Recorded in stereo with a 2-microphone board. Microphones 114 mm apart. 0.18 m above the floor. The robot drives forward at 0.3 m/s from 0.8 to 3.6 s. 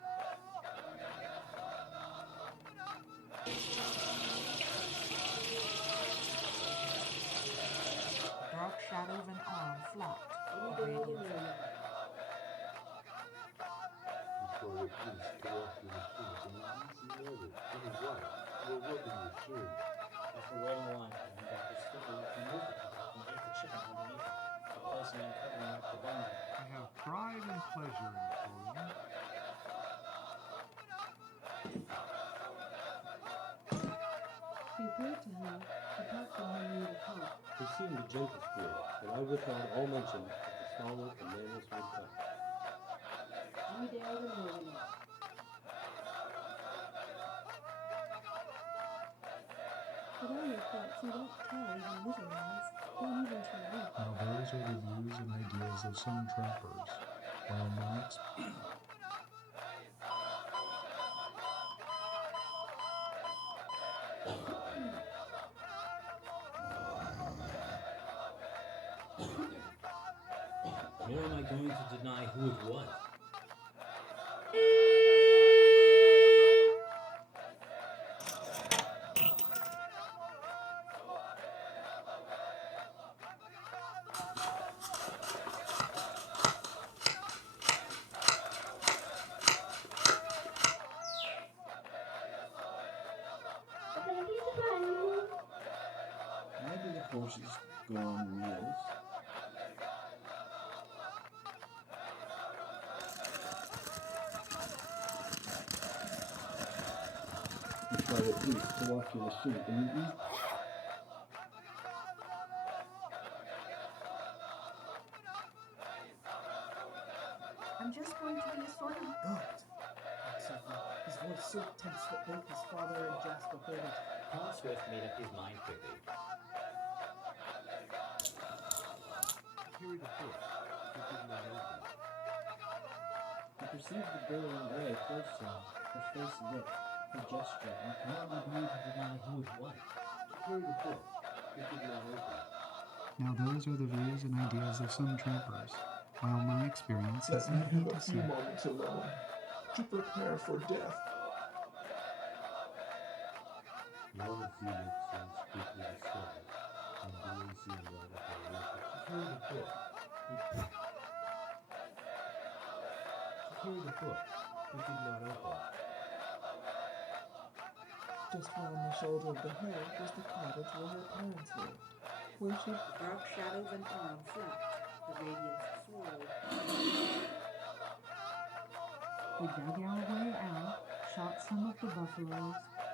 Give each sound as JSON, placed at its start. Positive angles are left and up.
{"t": 3.5, "sound": "frying", "side_deg": -65, "distance_m": 4.0}
{"t": 8.4, "sound": "a woman speaking", "side_deg": 15, "distance_m": 1.3}
{"t": 10.5, "sound": "a woman speaking", "side_deg": -65, "distance_m": 3.5}
{"t": 14.4, "sound": "a man speaking", "side_deg": 15, "distance_m": 8.0}
{"t": 20.3, "sound": "a man speaking", "side_deg": 25, "distance_m": 6.5}
{"t": 26.6, "sound": "a man speaking", "side_deg": 10, "distance_m": 1.1}
{"t": 31.6, "sound": "footsteps", "side_deg": 15, "distance_m": 6.5}
{"t": 34.8, "sound": "a woman speaking", "side_deg": 0, "distance_m": 1.6}
{"t": 37.6, "sound": "a man speaking", "side_deg": -35, "distance_m": 4.0}
{"t": 43.7, "sound": "a woman speaking", "side_deg": 5, "distance_m": 4.0}
{"t": 50.2, "sound": "a woman speaking", "side_deg": -65, "distance_m": 3.5}
{"t": 54.0, "sound": "a man speaking", "side_deg": 40, "distance_m": 1.5}
{"t": 58.4, "sound": "throat clearing", "side_deg": 10, "distance_m": 7.0}
{"t": 60.1, "sound": "an alarm clock", "side_deg": -5, "distance_m": 3.0}
{"t": 64.2, "sound": "a cough", "side_deg": -5, "distance_m": 5.5}
{"t": 71.0, "sound": "a man speaking", "side_deg": -60, "distance_m": 3.0}
{"t": 74.5, "sound": "a violin", "side_deg": 15, "distance_m": 0.6}
{"t": 78.2, "sound": "a dropped coin", "side_deg": 5, "distance_m": 0.6}
{"t": 84.1, "sound": "scissors", "side_deg": -80, "distance_m": 3.5}
{"t": 91.0, "sound": "a bird", "side_deg": 25, "distance_m": 6.5}
{"t": 94.0, "sound": "singing", "side_deg": -55, "distance_m": 2.5}
{"t": 96.6, "sound": "a man speaking", "side_deg": -70, "distance_m": 3.5}
{"t": 103.0, "sound": "crumpling", "side_deg": -25, "distance_m": 0.8}
{"t": 107.9, "sound": "a man speaking", "side_deg": -15, "distance_m": 4.5}
{"t": 110.2, "sound": "a zipper", "side_deg": 20, "distance_m": 1.4}
{"t": 117.8, "sound": "a woman speaking", "side_deg": 20, "distance_m": 1.5}
{"t": 119.2, "sound": "a man speaking", "side_deg": -35, "distance_m": 3.0}
{"t": 124.3, "sound": "a man speaking", "side_deg": 25, "distance_m": 5.0}
{"t": 128.2, "sound": "dripping", "side_deg": -50, "distance_m": 0.9}
{"t": 129.6, "sound": "a man speaking", "side_deg": -25, "distance_m": 1.1}
{"t": 133.6, "sound": "a man speaking", "side_deg": -55, "distance_m": 3.5}
{"t": 138.0, "sound": "a man speaking", "side_deg": 40, "distance_m": 5.5}
{"t": 140.3, "sound": "a man speaking", "side_deg": 20, "distance_m": 4.5}
{"t": 143.2, "sound": "a man speaking", "side_deg": 10, "distance_m": 1.2}
{"t": 147.3, "sound": "a man speaking", "side_deg": -40, "distance_m": 4.5}
{"t": 154.1, "sound": "a man speaking", "side_deg": 50, "distance_m": 3.5}
{"t": 158.9, "sound": "a man speaking", "side_deg": 35, "distance_m": 6.0}
{"t": 160.5, "sound": "a whoosh", "side_deg": -40, "distance_m": 2.5}
{"t": 163.4, "sound": "a man speaking", "side_deg": 30, "distance_m": 1.7}
{"t": 168.3, "sound": "a woman speaking", "side_deg": -40, "distance_m": 4.0}
{"t": 172.9, "sound": "a woman speaking", "side_deg": 20, "distance_m": 3.0}
{"t": 176.4, "sound": "dishes clattering", "side_deg": -45, "distance_m": 3.0}
{"t": 179.4, "sound": "a woman speaking", "side_deg": -20, "distance_m": 1.2}